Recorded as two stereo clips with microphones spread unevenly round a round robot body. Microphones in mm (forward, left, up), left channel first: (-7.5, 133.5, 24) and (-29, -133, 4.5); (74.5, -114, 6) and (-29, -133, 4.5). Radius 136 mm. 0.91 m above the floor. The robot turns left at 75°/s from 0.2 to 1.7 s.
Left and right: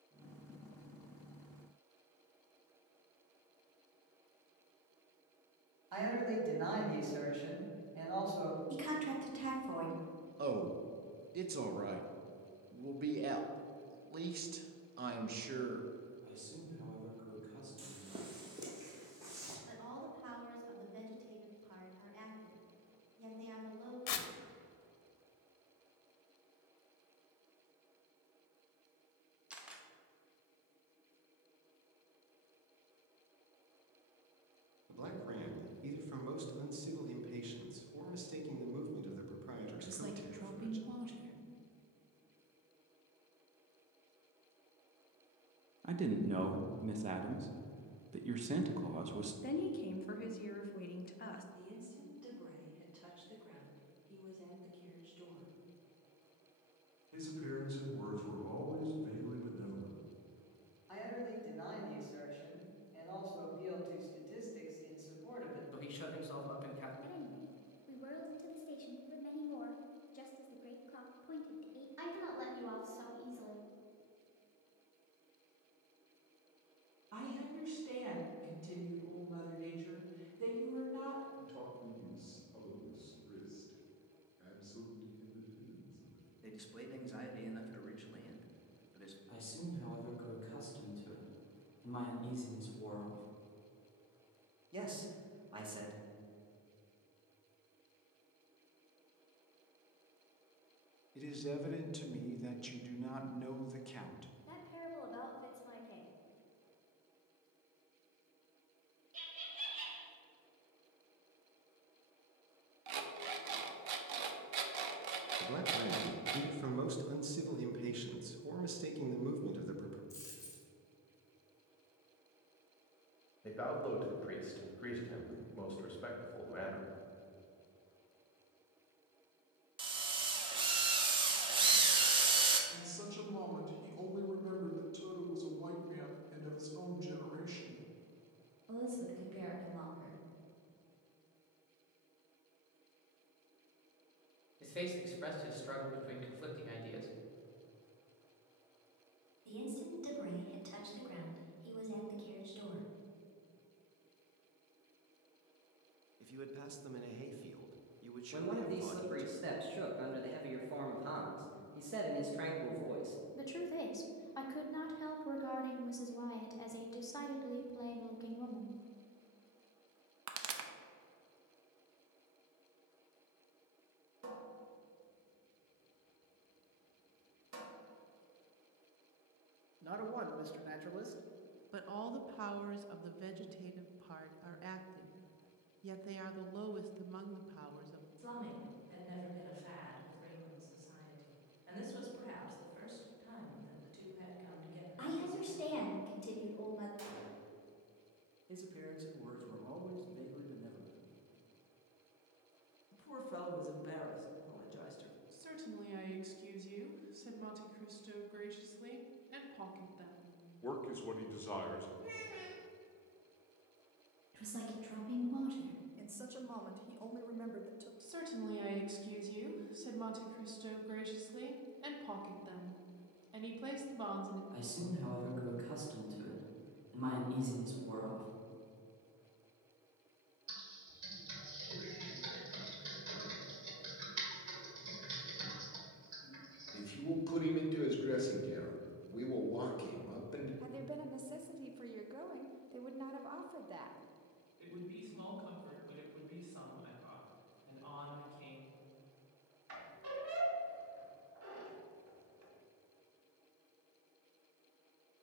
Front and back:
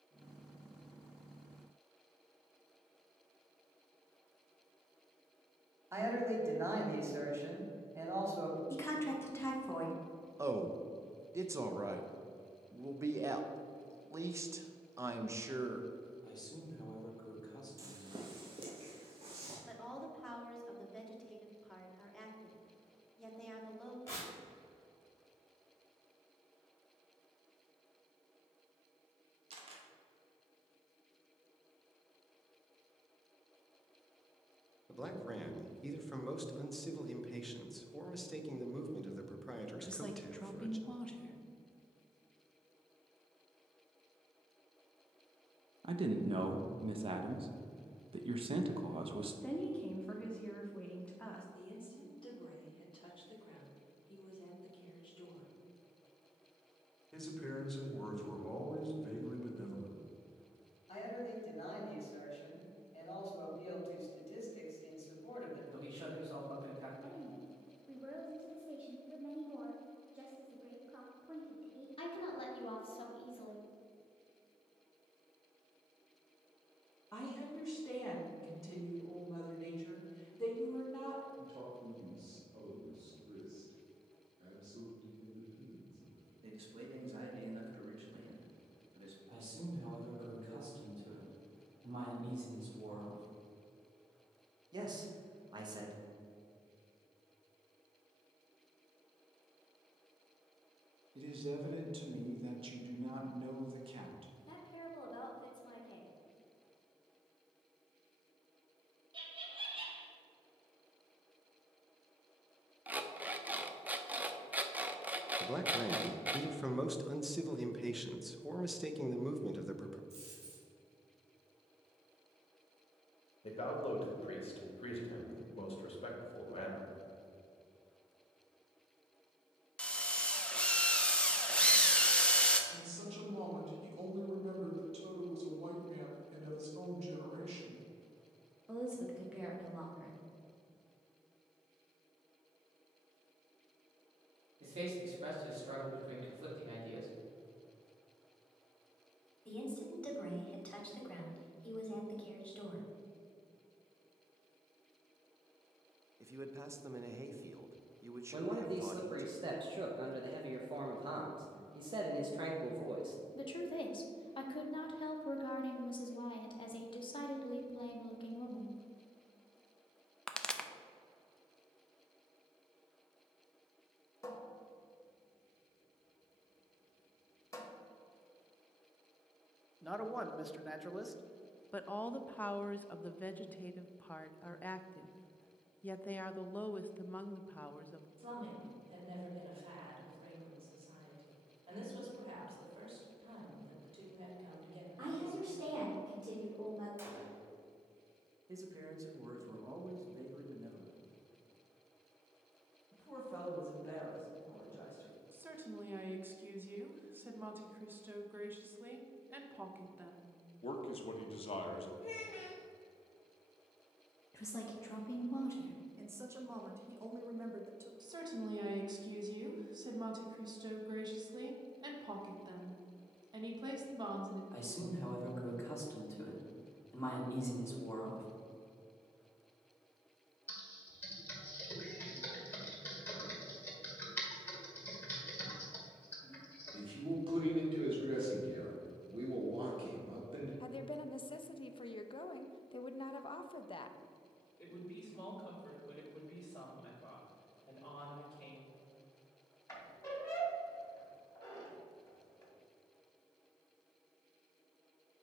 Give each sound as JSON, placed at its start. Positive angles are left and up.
{"t": 5.9, "sound": "a man speaking", "azimuth_deg": -105, "distance_m": 1.9}
{"t": 8.7, "sound": "a woman speaking", "azimuth_deg": -45, "distance_m": 1.2}
{"t": 10.4, "sound": "a man speaking", "azimuth_deg": -120, "distance_m": 0.6}
{"t": 16.2, "sound": "a man speaking", "azimuth_deg": -35, "distance_m": 1.9}
{"t": 17.8, "sound": "footsteps", "azimuth_deg": -150, "distance_m": 1.0}
{"t": 19.7, "sound": "a woman speaking", "azimuth_deg": -75, "distance_m": 1.8}
{"t": 24.1, "sound": "tearing paper", "azimuth_deg": 90, "distance_m": 0.6}
{"t": 29.5, "sound": "a camera shutter", "azimuth_deg": 180, "distance_m": 0.9}
{"t": 34.9, "sound": "a man speaking", "azimuth_deg": -80, "distance_m": 1.1}
{"t": 39.8, "sound": "a woman speaking", "azimuth_deg": -70, "distance_m": 1.0}
{"t": 45.8, "sound": "a man speaking", "azimuth_deg": -155, "distance_m": 0.6}
{"t": 49.4, "sound": "a woman speaking", "azimuth_deg": 80, "distance_m": 0.5}
{"t": 51.5, "sound": "a woman speaking", "azimuth_deg": -15, "distance_m": 1.5}
{"t": 57.1, "sound": "a man speaking", "azimuth_deg": -75, "distance_m": 2.0}
{"t": 60.9, "sound": "a man speaking", "azimuth_deg": -10, "distance_m": 2.5}
{"t": 65.7, "sound": "a man speaking", "azimuth_deg": 135, "distance_m": 1.2}
{"t": 67.0, "sound": "a woman speaking", "azimuth_deg": 120, "distance_m": 0.6}
{"t": 72.0, "sound": "a woman speaking", "azimuth_deg": -15, "distance_m": 1.6}
{"t": 77.1, "sound": "a woman speaking", "azimuth_deg": -50, "distance_m": 1.9}
{"t": 81.4, "sound": "a man speaking", "azimuth_deg": 175, "distance_m": 1.5}
{"t": 86.4, "sound": "a man speaking", "azimuth_deg": 175, "distance_m": 1.2}
{"t": 89.3, "sound": "a man speaking", "azimuth_deg": 155, "distance_m": 2.0}
{"t": 94.7, "sound": "a man speaking", "azimuth_deg": -155, "distance_m": 1.2}
{"t": 101.2, "sound": "a man speaking", "azimuth_deg": 175, "distance_m": 0.8}
{"t": 104.5, "sound": "a woman speaking", "azimuth_deg": 10, "distance_m": 1.0}
{"t": 109.1, "sound": "laughter", "azimuth_deg": -150, "distance_m": 1.5}
{"t": 112.9, "sound": "an alarm clock", "azimuth_deg": -90, "distance_m": 0.7}
{"t": 115.4, "sound": "a man speaking", "azimuth_deg": -80, "distance_m": 0.6}
{"t": 120.1, "sound": "a dropped coin", "azimuth_deg": 160, "distance_m": 1.4}
{"t": 123.4, "sound": "a man speaking", "azimuth_deg": 0, "distance_m": 1.4}
{"t": 129.8, "sound": "a drill", "azimuth_deg": -60, "distance_m": 0.7}
{"t": 132.7, "sound": "a woman speaking", "azimuth_deg": -170, "distance_m": 1.9}
{"t": 138.7, "sound": "a woman speaking", "azimuth_deg": -90, "distance_m": 1.2}
{"t": 144.6, "sound": "a man speaking", "azimuth_deg": 175, "distance_m": 1.9}
{"t": 149.4, "sound": "a woman speaking", "azimuth_deg": -65, "distance_m": 2.5}
{"t": 156.2, "sound": "a man speaking", "azimuth_deg": -110, "distance_m": 0.6}
{"t": 158.3, "sound": "a man speaking", "azimuth_deg": -135, "distance_m": 0.8}
{"t": 163.3, "sound": "a woman speaking", "azimuth_deg": 5, "distance_m": 0.7}
{"t": 170.3, "sound": "a pop", "azimuth_deg": -70, "distance_m": 0.7}
{"t": 174.2, "sound": "a cupboard door", "azimuth_deg": -50, "distance_m": 1.2}
{"t": 179.8, "sound": "a man speaking", "azimuth_deg": -80, "distance_m": 0.6}
{"t": 181.7, "sound": "a woman speaking", "azimuth_deg": -65, "distance_m": 0.5}
{"t": 188.2, "sound": "a woman speaking", "azimuth_deg": -145, "distance_m": 2.5}
{"t": 195.0, "sound": "a woman speaking", "azimuth_deg": 150, "distance_m": 1.1}
{"t": 197.0, "sound": "a gunshot", "azimuth_deg": -100, "distance_m": 1.9}
{"t": 198.5, "sound": "a man speaking", "azimuth_deg": -145, "distance_m": 1.0}
{"t": 202.9, "sound": "a woman speaking", "azimuth_deg": 75, "distance_m": 1.0}
{"t": 205.3, "sound": "a woman speaking", "azimuth_deg": -110, "distance_m": 0.9}
{"t": 210.6, "sound": "a man speaking", "azimuth_deg": 0, "distance_m": 0.7}
{"t": 212.0, "sound": "a child speaking", "azimuth_deg": -10, "distance_m": 0.6}
{"t": 214.3, "sound": "a woman speaking", "azimuth_deg": -55, "distance_m": 1.2}
{"t": 216.0, "sound": "a woman speaking", "azimuth_deg": -155, "distance_m": 0.7}
{"t": 218.0, "sound": "a woman speaking", "azimuth_deg": -155, "distance_m": 1.0}
{"t": 224.5, "sound": "a man speaking", "azimuth_deg": -55, "distance_m": 2.0}
{"t": 230.5, "sound": "typing on a keyboard", "azimuth_deg": -60, "distance_m": 2.5}
{"t": 236.7, "sound": "a man speaking", "azimuth_deg": 160, "distance_m": 1.3}
{"t": 240.6, "sound": "a woman speaking", "azimuth_deg": -25, "distance_m": 0.5}
{"t": 244.6, "sound": "a woman speaking", "azimuth_deg": -50, "distance_m": 2.5}
{"t": 249.7, "sound": "a squeak", "azimuth_deg": -50, "distance_m": 2.5}